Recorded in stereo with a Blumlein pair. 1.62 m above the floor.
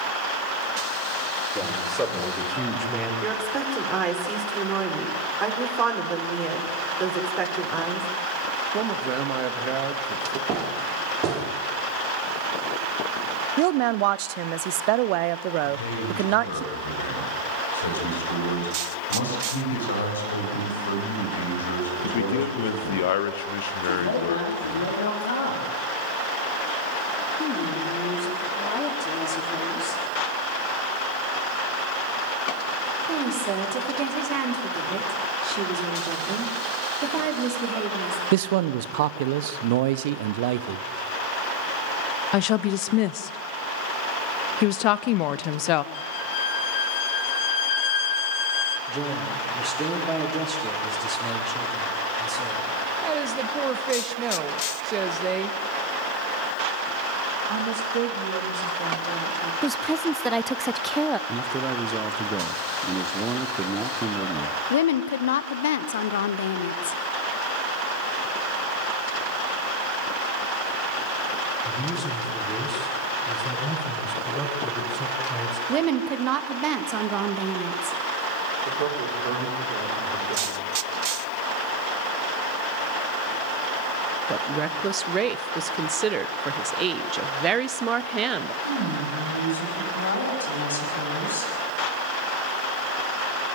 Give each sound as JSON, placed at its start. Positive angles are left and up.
{"t": 1.6, "sound": "a man speaking", "azimuth_deg": 0, "distance_m": 6.5}
{"t": 3.2, "sound": "a woman speaking", "azimuth_deg": -25, "distance_m": 5.0}
{"t": 8.7, "sound": "a man speaking", "azimuth_deg": -40, "distance_m": 2.0}
{"t": 10.5, "sound": "footsteps", "azimuth_deg": -35, "distance_m": 5.5}
{"t": 13.6, "sound": "a woman speaking", "azimuth_deg": -45, "distance_m": 0.6}
{"t": 15.6, "sound": "a man speaking", "azimuth_deg": 70, "distance_m": 5.5}
{"t": 22.0, "sound": "a man speaking", "azimuth_deg": 55, "distance_m": 1.3}
{"t": 23.8, "sound": "a man speaking", "azimuth_deg": 70, "distance_m": 4.0}
{"t": 27.4, "sound": "a woman speaking", "azimuth_deg": 35, "distance_m": 4.5}
{"t": 33.1, "sound": "a woman speaking", "azimuth_deg": -40, "distance_m": 4.5}
{"t": 38.3, "sound": "a man speaking", "azimuth_deg": -50, "distance_m": 0.9}
{"t": 42.3, "sound": "a woman speaking", "azimuth_deg": 40, "distance_m": 0.8}
{"t": 45.9, "sound": "a violin", "azimuth_deg": 45, "distance_m": 5.0}
{"t": 48.9, "sound": "a man speaking", "azimuth_deg": -15, "distance_m": 5.0}
{"t": 53.0, "sound": "a woman speaking", "azimuth_deg": -25, "distance_m": 1.7}
{"t": 57.5, "sound": "a woman speaking", "azimuth_deg": -45, "distance_m": 3.5}
{"t": 59.6, "sound": "a woman speaking", "azimuth_deg": -5, "distance_m": 0.6}
{"t": 61.3, "sound": "a man speaking", "azimuth_deg": -20, "distance_m": 1.5}
{"t": 64.7, "sound": "a woman speaking", "azimuth_deg": 60, "distance_m": 0.9}
{"t": 71.7, "sound": "a man speaking", "azimuth_deg": -10, "distance_m": 6.5}
{"t": 75.7, "sound": "a woman speaking", "azimuth_deg": -35, "distance_m": 1.9}
{"t": 78.7, "sound": "a man speaking", "azimuth_deg": -50, "distance_m": 5.0}
{"t": 84.3, "sound": "a woman speaking", "azimuth_deg": -25, "distance_m": 0.9}
{"t": 88.6, "sound": "a woman speaking", "azimuth_deg": 70, "distance_m": 6.0}